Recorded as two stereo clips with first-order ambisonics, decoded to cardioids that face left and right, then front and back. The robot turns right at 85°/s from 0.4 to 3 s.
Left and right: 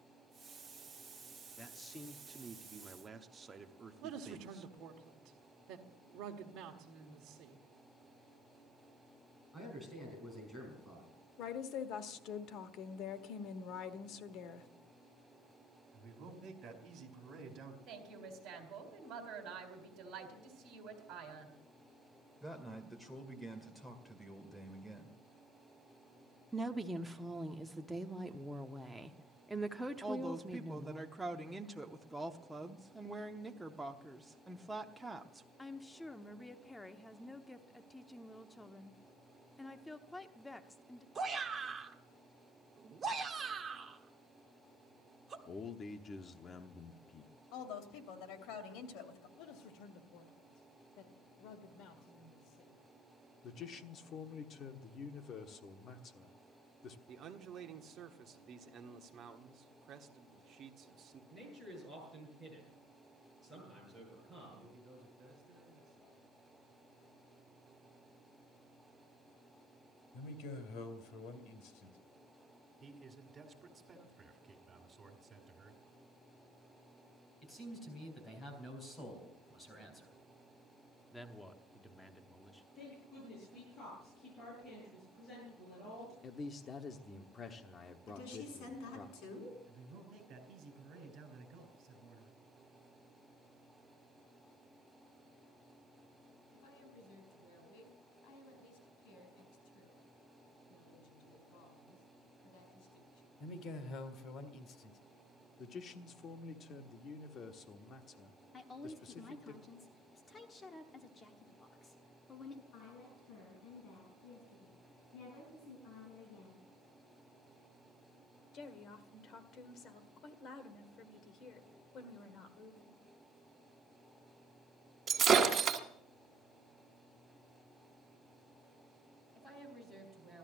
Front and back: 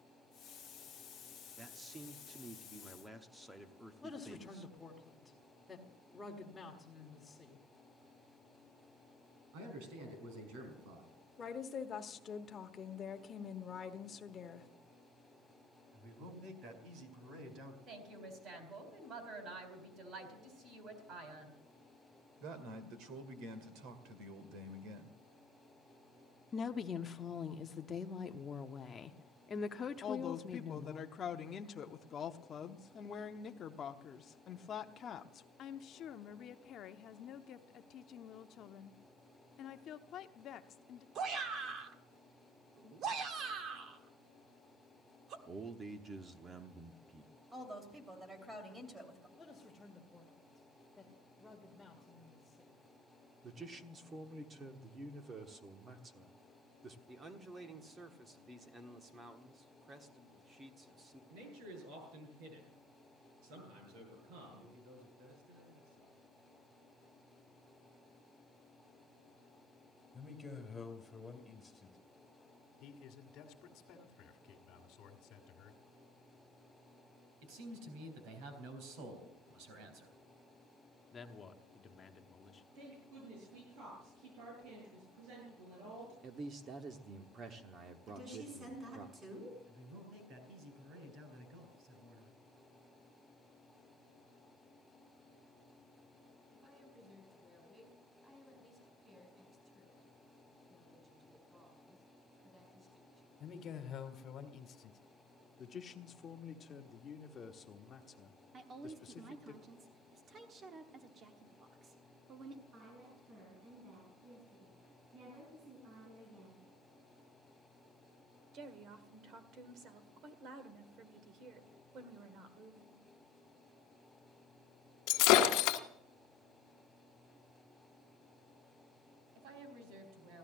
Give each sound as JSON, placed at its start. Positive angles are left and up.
{"t": 1.6, "sound": "a man speaking", "azimuth_deg": 130, "distance_m": 0.8}
{"t": 4.0, "sound": "a man speaking", "azimuth_deg": -80, "distance_m": 1.6}
{"t": 9.5, "sound": "a man speaking", "azimuth_deg": 180, "distance_m": 4.0}
{"t": 11.4, "sound": "a woman speaking", "azimuth_deg": 60, "distance_m": 1.2}
{"t": 15.9, "sound": "a man speaking", "azimuth_deg": -140, "distance_m": 3.5}
{"t": 17.9, "sound": "a woman speaking", "azimuth_deg": -135, "distance_m": 3.5}
{"t": 22.4, "sound": "a man speaking", "azimuth_deg": 175, "distance_m": 2.0}
{"t": 26.5, "sound": "a woman speaking", "azimuth_deg": -10, "distance_m": 0.6}
{"t": 30.0, "sound": "a woman speaking", "azimuth_deg": -10, "distance_m": 0.7}
{"t": 35.6, "sound": "a woman speaking", "azimuth_deg": 10, "distance_m": 0.7}
{"t": 41.1, "sound": "a shout", "azimuth_deg": -150, "distance_m": 1.4}
{"t": 45.5, "sound": "a man speaking", "azimuth_deg": 130, "distance_m": 0.7}
{"t": 47.5, "sound": "a woman speaking", "azimuth_deg": 105, "distance_m": 2.5}
{"t": 49.4, "sound": "a man speaking", "azimuth_deg": 85, "distance_m": 1.5}
{"t": 53.4, "sound": "a man speaking", "azimuth_deg": 125, "distance_m": 1.2}
{"t": 57.1, "sound": "a man speaking", "azimuth_deg": -120, "distance_m": 1.3}
{"t": 61.3, "sound": "a man speaking", "azimuth_deg": 180, "distance_m": 8.0}
{"t": 64.5, "sound": "a man speaking", "azimuth_deg": -145, "distance_m": 7.0}
{"t": 70.1, "sound": "a man speaking", "azimuth_deg": 85, "distance_m": 2.5}
{"t": 72.8, "sound": "a man speaking", "azimuth_deg": -20, "distance_m": 2.0}
{"t": 77.4, "sound": "a man speaking", "azimuth_deg": 170, "distance_m": 4.0}
{"t": 81.1, "sound": "a man speaking", "azimuth_deg": 15, "distance_m": 1.1}
{"t": 82.8, "sound": "a woman speaking", "azimuth_deg": 160, "distance_m": 8.0}
{"t": 86.2, "sound": "a man speaking", "azimuth_deg": 140, "distance_m": 0.9}
{"t": 88.1, "sound": "a woman speaking", "azimuth_deg": 120, "distance_m": 5.5}
{"t": 89.7, "sound": "a man speaking", "azimuth_deg": -135, "distance_m": 4.5}
{"t": 96.5, "sound": "a woman speaking", "azimuth_deg": 110, "distance_m": 6.5}
{"t": 103.4, "sound": "a man speaking", "azimuth_deg": 50, "distance_m": 1.6}
{"t": 105.6, "sound": "a man speaking", "azimuth_deg": 50, "distance_m": 1.2}
{"t": 108.5, "sound": "a woman speaking", "azimuth_deg": 145, "distance_m": 1.2}
{"t": 112.7, "sound": "a woman speaking", "azimuth_deg": 130, "distance_m": 5.5}
{"t": 118.5, "sound": "a woman speaking", "azimuth_deg": 140, "distance_m": 1.7}
{"t": 125.1, "sound": "breaking glass", "azimuth_deg": -25, "distance_m": 1.5}
{"t": 129.3, "sound": "a woman speaking", "azimuth_deg": 180, "distance_m": 4.5}